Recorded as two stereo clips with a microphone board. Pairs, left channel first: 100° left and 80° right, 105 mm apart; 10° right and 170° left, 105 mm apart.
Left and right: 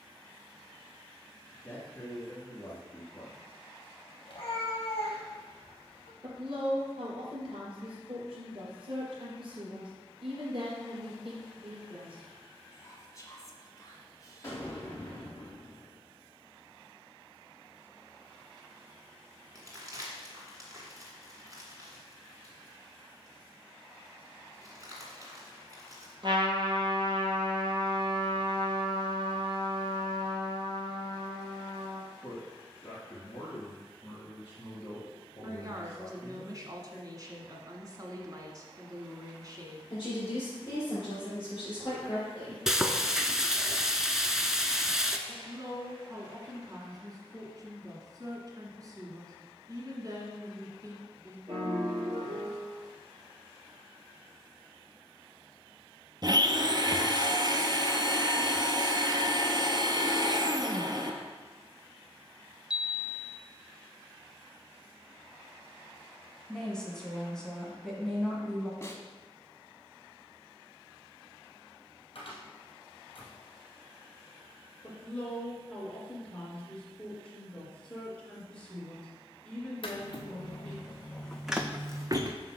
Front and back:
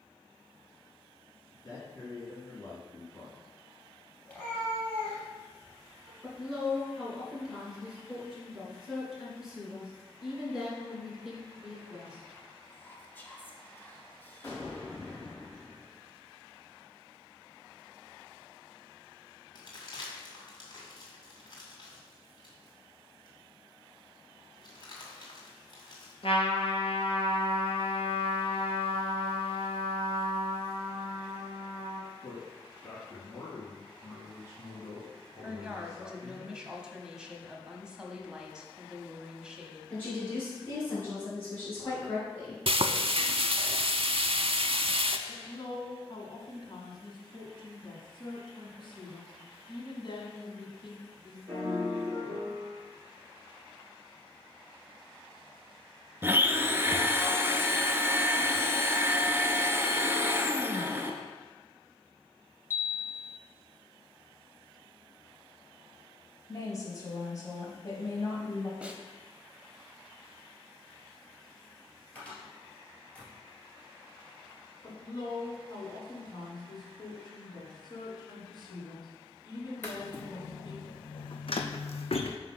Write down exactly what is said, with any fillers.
That heard what we got. But lo, how oftentimes misfortune does search and pursue us, even then when we think we've rest. And she deduced the essentials of his wishes quite correctly. And lo, how oftentimes misfortune does search and pursue us, even then when we think we Nay, Sister Lancelot, it may not be long. But lo, how oftentimes misfortune does search and pursue us, even then when we think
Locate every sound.
1.5 s a man speaking: 40° left, 3 m
4.3 s a cat meowing: 65° left, 3 m
6.2 s a woman speaking: 105° right, 3.5 m
12.7 s whispering: 55° left, 1.4 m
14.4 s an explosion: 40° left, 3.5 m
19.6 s crumpling: 35° right, 2 m
26.2 s a trumpet: 40° right, 1.5 m
32.2 s a man speaking: 35° left, 2.5 m
35.4 s a woman speaking: 110° right, 1.3 m
39.9 s a woman speaking: 60° left, 3 m
42.7 s frying: 165° right, 0.5 m
45.3 s a woman speaking: 35° right, 1.9 m
51.5 s a piano: 105° right, 3.5 m
56.2 s a blender: 120° right, 0.6 m
62.7 s a chime: 20° right, 0.6 m
66.5 s a woman speaking: 20° left, 1.9 m
68.8 s a snare drum: 105° left, 0.7 m
72.2 s a cupboard door: 65° left, 2.5 m
74.8 s a woman speaking: 20° left, 2.5 m
79.8 s footsteps: 60° left, 1.3 m; by 82.4 s 30° right, 0.9 m